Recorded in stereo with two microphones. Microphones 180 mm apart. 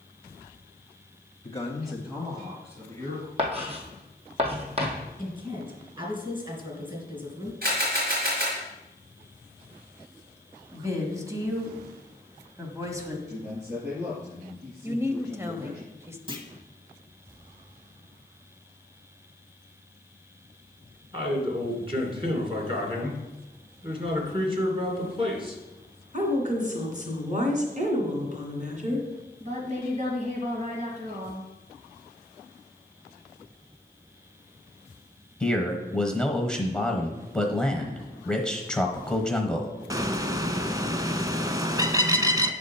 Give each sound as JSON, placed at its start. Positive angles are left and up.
{"t": 1.4, "sound": "a man speaking", "side_deg": 25, "distance_m": 1.1}
{"t": 3.4, "sound": "writing", "side_deg": -35, "distance_m": 1.8}
{"t": 5.2, "sound": "a woman speaking", "side_deg": -30, "distance_m": 3.5}
{"t": 7.6, "sound": "a camera shutter", "side_deg": -55, "distance_m": 5.0}
{"t": 10.7, "sound": "a woman speaking", "side_deg": -20, "distance_m": 1.7}
{"t": 13.3, "sound": "a man speaking", "side_deg": -65, "distance_m": 4.5}
{"t": 14.8, "sound": "a woman speaking", "side_deg": -15, "distance_m": 0.9}
{"t": 16.3, "sound": "a clunk", "side_deg": -30, "distance_m": 1.3}
{"t": 21.1, "sound": "a man speaking", "side_deg": -30, "distance_m": 2.5}
{"t": 26.1, "sound": "a woman speaking", "side_deg": -45, "distance_m": 2.5}
{"t": 29.4, "sound": "a woman speaking", "side_deg": -45, "distance_m": 2.0}
{"t": 35.4, "sound": "a man speaking", "side_deg": 5, "distance_m": 1.1}
{"t": 39.9, "sound": "a bird", "side_deg": -20, "distance_m": 0.5}